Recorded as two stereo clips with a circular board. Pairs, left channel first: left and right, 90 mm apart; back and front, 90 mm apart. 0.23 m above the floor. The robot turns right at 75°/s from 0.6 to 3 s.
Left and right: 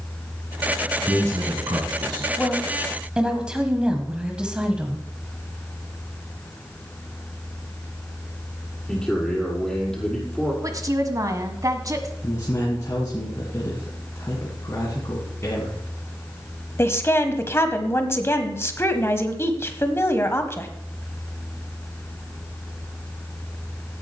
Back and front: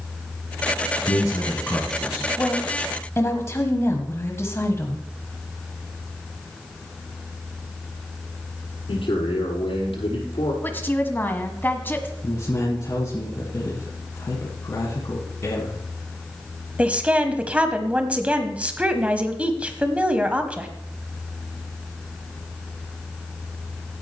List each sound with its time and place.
1.1 s a man speaking: 155° right, 1.6 m; by 2.3 s 65° right, 1.6 m
2.4 s a woman speaking: 155° left, 1.3 m; by 5.0 s 160° right, 1.3 m
8.9 s a man speaking: 170° left, 5.5 m
10.6 s a woman speaking: 120° right, 1.5 m
12.2 s a man speaking: 140° left, 2 m
16.8 s a woman speaking: 65° left, 1.3 m